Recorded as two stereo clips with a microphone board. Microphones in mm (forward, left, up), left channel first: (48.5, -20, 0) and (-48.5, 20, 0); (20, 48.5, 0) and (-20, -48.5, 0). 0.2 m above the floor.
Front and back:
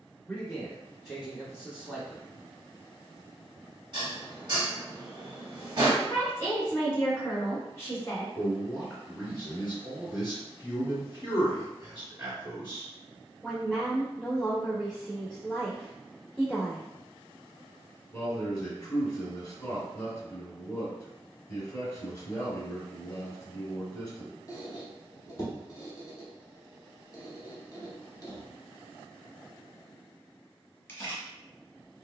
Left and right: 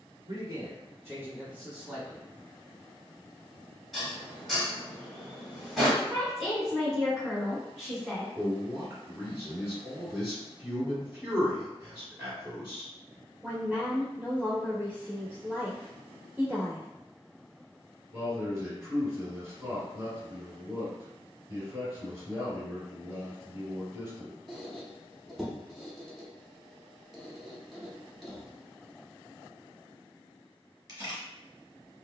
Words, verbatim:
Read again, changing emphasis slightly. The fact is, my dear Colonel, she said. For what reason is all this human fury? Asked Athos. When man no longer receives life, he dies. While there is a truth in this thought not to be overlooked, the effects must now be recognized to be more distant.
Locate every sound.
0.3 s a man speaking: 100° right, 1.4 m; by 2.2 s 145° left, 1.1 m
3.9 s dishes clattering: 155° left, 1.1 m
6.0 s a woman speaking: 35° right, 1.6 m
8.3 s a man speaking: 165° right, 1.6 m
13.4 s a woman speaking: 140° right, 1.5 m
18.1 s a man speaking: 95° right, 1.6 m
24.5 s a squeak: 20° right, 0.8 m
30.9 s a camera shutter: 85° right, 2.0 m